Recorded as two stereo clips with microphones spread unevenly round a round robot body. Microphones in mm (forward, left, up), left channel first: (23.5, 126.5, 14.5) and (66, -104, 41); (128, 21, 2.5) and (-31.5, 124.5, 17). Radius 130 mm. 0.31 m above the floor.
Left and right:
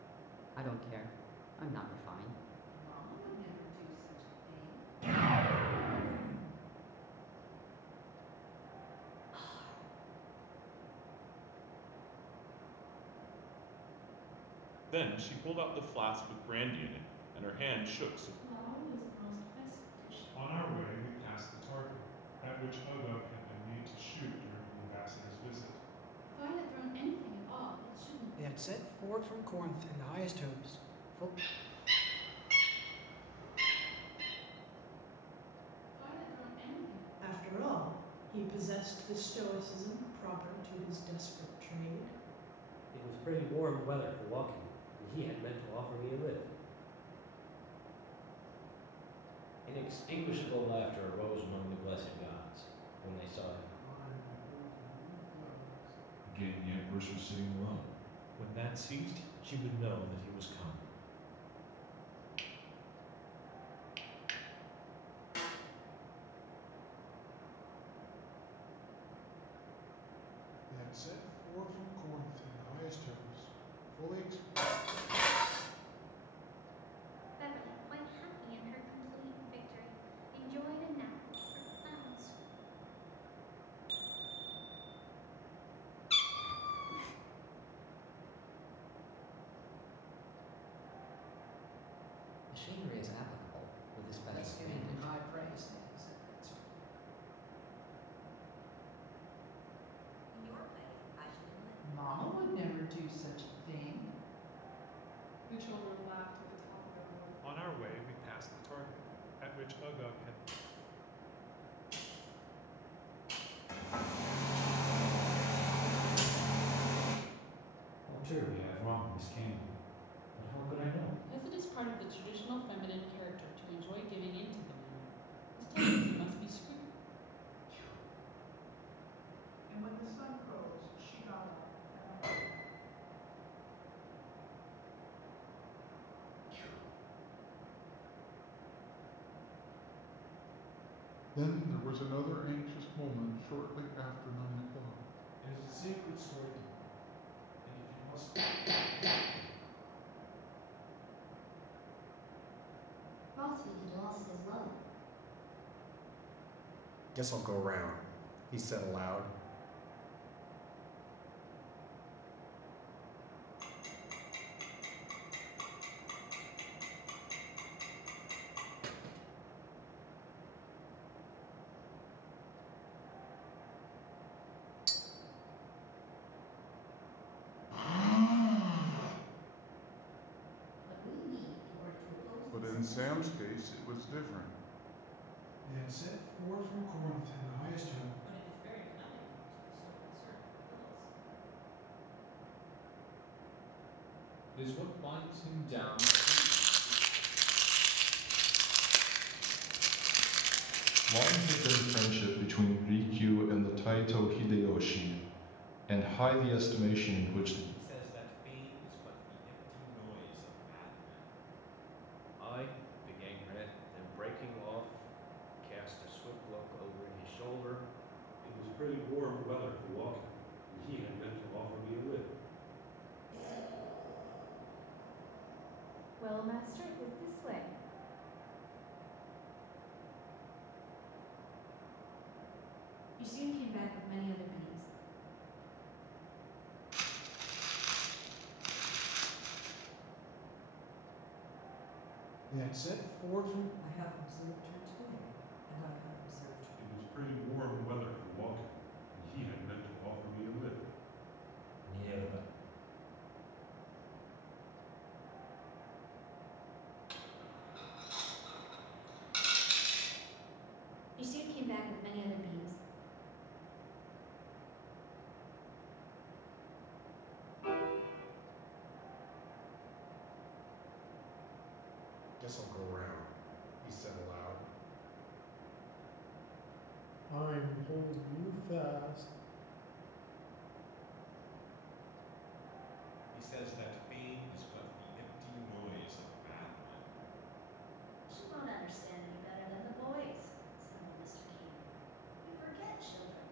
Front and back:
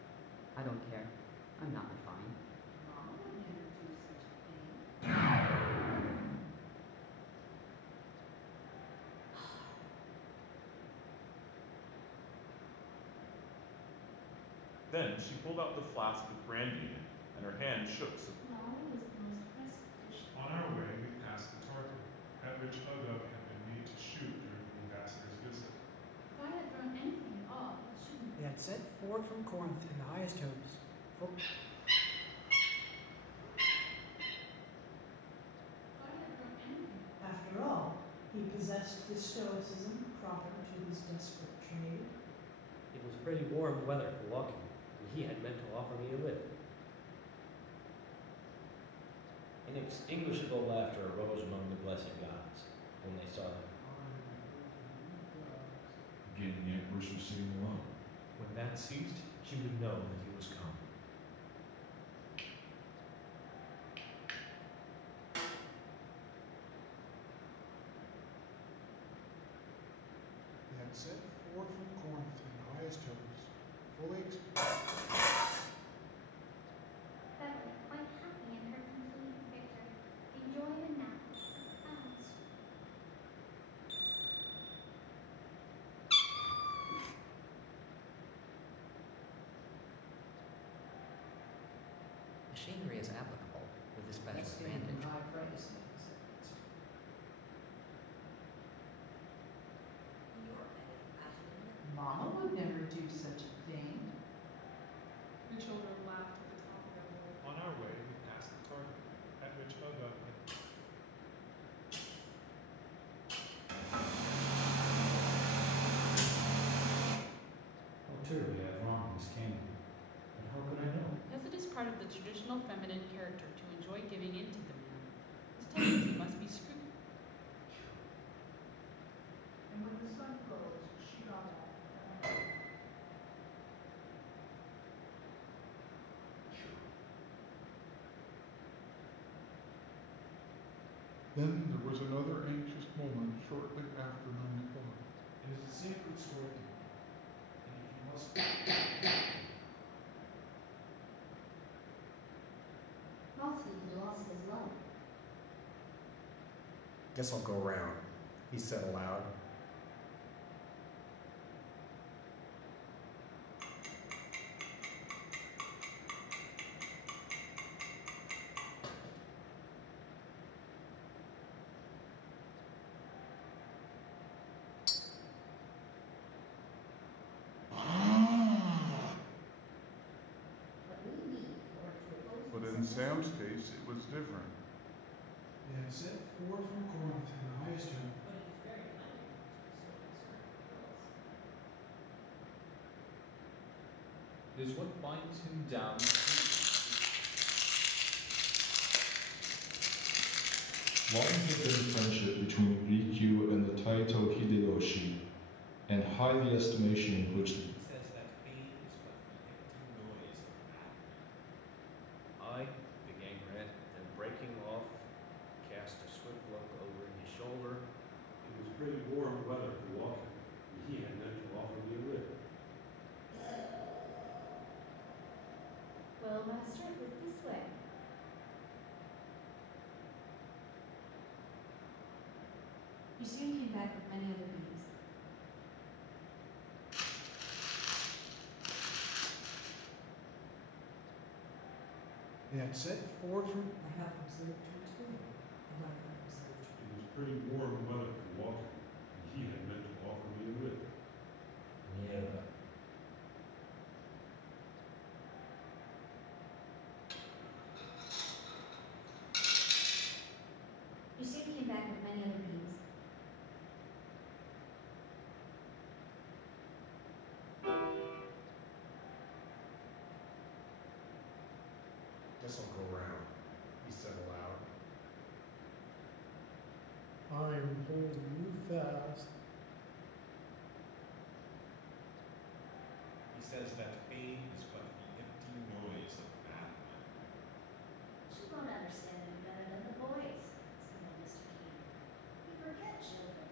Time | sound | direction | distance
0.6 | a man speaking | 25° left | 0.9 m
2.7 | a woman speaking | 145° right | 3.5 m
5.0 | a whoosh | 20° right | 1.1 m
9.3 | whispering | 170° right | 1.9 m
14.9 | a man speaking | 60° right | 0.8 m
18.4 | a woman speaking | 45° right | 3 m
20.3 | a man speaking | 165° left | 2 m
26.2 | a woman speaking | 95° right | 1.6 m
28.4 | a man speaking | 30° left | 0.9 m
31.4 | a bird | 115° right | 3.5 m
35.8 | a woman speaking | 145° right | 4.5 m
37.2 | a woman speaking | 100° right | 1.2 m
42.9 | a man speaking | 40° left | 1.1 m
49.7 | a man speaking | 110° left | 1.6 m
53.8 | a man speaking | 55° right | 3.5 m
56.2 | a man speaking | 80° right | 4.5 m
58.4 | a man speaking | 120° right | 1.0 m
62.4 | cutlery clinking | 125° right | 0.7 m
65.3 | a snare drum | 135° left | 1.7 m
70.7 | a man speaking | 95° left | 1.2 m
74.6 | dishes clattering | 30° left | 0.7 m
77.4 | a woman speaking | 105° right | 1.4 m
81.3 | a chime | 130° right | 1.2 m
86.1 | a cat meowing | 30° left | 0.6 m
92.5 | a man speaking | 50° left | 1.2 m
94.3 | a man speaking | 55° right | 2 m
100.3 | a woman speaking | 10° left | 3.5 m
101.8 | a woman speaking | 35° left | 2.5 m
105.5 | a woman speaking | 145° left | 1.4 m
107.4 | a man speaking | 170° left | 0.9 m
110.5 | a pop | 75° right | 4.5 m
113.7 | a hair dryer | straight behind | 0.6 m
116.2 | a dropped coin | 10° right | 2.5 m
118.1 | a man speaking | 140° left | 1.2 m
121.2 | a woman speaking | 60° left | 1.4 m
125.8 | throat clearing | 125° right | 2.5 m
127.7 | whispering | 115° left | 3.5 m
129.7 | a woman speaking | 65° right | 3.5 m
132.2 | a piano | 175° left | 2.5 m
136.5 | whispering | 60° right | 2.5 m
141.3 | a man speaking | 125° left | 0.9 m
145.4 | a man speaking | 95° left | 1.9 m
148.3 | hammering | 5° right | 2.5 m
153.4 | a woman speaking | 90° right | 3.5 m
157.2 | a man speaking | 10° right | 0.9 m
163.6 | ticking | 55° left | 1.6 m
168.8 | a squeak | 60° right | 0.5 m
174.9 | tapping | 25° right | 0.6 m
177.7 | a blender | 85° left | 1.0 m
180.9 | a woman speaking | 135° right | 4 m
182.5 | a man speaking | 75° left | 0.9 m
185.7 | a man speaking | 125° right | 3.5 m
188.2 | a woman speaking | 140° right | 4 m
194.5 | a man speaking | 60° left | 1.3 m
196.0 | chopping | 55° right | 0.6 m
201.1 | a man speaking | 20° left | 2 m
207.7 | a man speaking | 175° left | 1.5 m
212.4 | a man speaking | 40° left | 1.0 m
218.4 | a man speaking | 125° right | 3.5 m
223.3 | an explosion | 20° right | 1.7 m
226.2 | a woman speaking | 165° right | 1.4 m
233.2 | a woman speaking | 75° left | 3 m
236.9 | crumpling | 45° right | 0.9 m
242.5 | a man speaking | 55° left | 1.0 m
243.8 | a woman speaking | 120° left | 2.5 m
246.8 | a man speaking | 20° left | 4 m
251.8 | a man speaking | 95° right | 1.8 m
257.1 | a dropped coin | 5° left | 1.5 m
261.2 | a woman speaking | 135° right | 1.5 m
267.6 | a piano | 130° left | 2.5 m
272.4 | a man speaking | 10° right | 1.5 m
277.3 | a man speaking | 125° left | 1.1 m
283.3 | a man speaking | 115° left | 1.5 m
288.3 | a woman speaking | 80° right | 4 m